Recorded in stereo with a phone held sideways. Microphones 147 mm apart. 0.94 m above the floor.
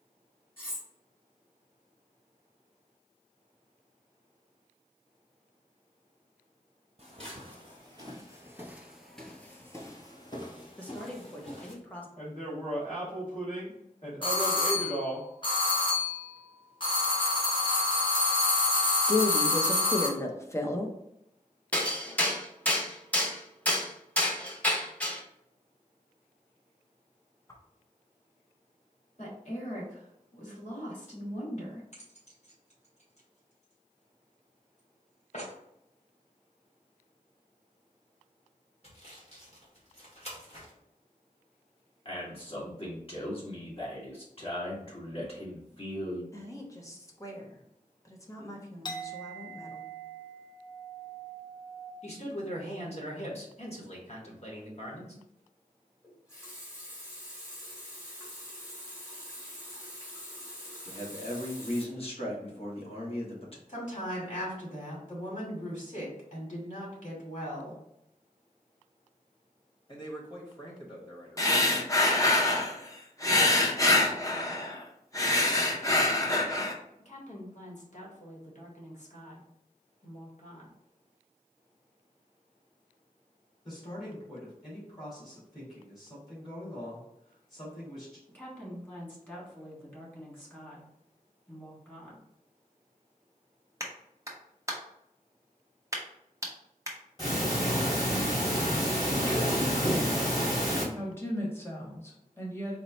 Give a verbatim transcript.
The starting point of any process. And there were apple pudding, and Ellen ate it all. Do you disappear, little fellow? But Eric was lost in wonder. And something tells me that it is time to let him feel. That ain't just square. But it's not my funeral, so I won't meddle. She stood with her hands at her hips, pensively contemplating the garments. We have every reason to strike before the army of the Potomac. Sometime after that, the woman grew sick and did not get well. And they were quite frank about their understanding. Captain glanced doubtfully at the darkening sky and walked on. The starting point of any process of thinking is something going on, something which... Captain glanced doubtfully at the darkening sky and walked on. How dim it sounds, and yet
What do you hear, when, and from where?
0.6 s cutlery clinking: 35° left (ahead or behind), 1.3 m
7.0 s footsteps: 45° right (ahead or behind), 1.3 m; by 11.8 s 45° left (ahead or behind), 1.6 m
10.8 s a man speaking: 10° left (ahead or behind), 0.8 m
12.2 s a man speaking: 45° left (ahead or behind), 2 m
14.2 s a doorbell: 35° left (ahead or behind), 1.3 m
19.1 s a woman speaking: 20° left (ahead or behind), 0.6 m
21.7 s hammering: 10° left (ahead or behind), 0.7 m
27.5 s a whoosh: 20° left (ahead or behind), 0.6 m
29.2 s a woman speaking: 50° left (ahead or behind), 2 m
31.9 s keys jangling: 50° left (ahead or behind), 2.0 m
38.8 s sawing: 45° left (ahead or behind), 1.3 m
42.0 s a man speaking: 40° left (ahead or behind), 1.7 m
46.3 s a woman speaking: 20° left (ahead or behind), 0.8 m
48.9 s a clink: 30° left (ahead or behind), 0.5 m
52.0 s a man speaking: 45° left (ahead or behind), 1.3 m
56.0 s a running tap: 20° left (ahead or behind), 1.5 m
60.9 s a man speaking: 40° left (ahead or behind), 1.2 m
63.7 s a woman speaking: 55° left (ahead or behind), 2 m
69.9 s a man speaking: 30° left (ahead or behind), 0.8 m
71.4 s breathing: 25° left (ahead or behind), 0.6 m
77.0 s a woman speaking: 55° left (ahead or behind), 1.2 m
83.7 s a man speaking: 30° left (ahead or behind), 2 m
88.3 s a woman speaking: 10° left (ahead or behind), 1.6 m
93.8 s a clap: 20° right (ahead or behind), 0.8 m
97.2 s ticking: 25° left (ahead or behind), 1.8 m
101.0 s a woman speaking: 15° left (ahead or behind), 1.1 m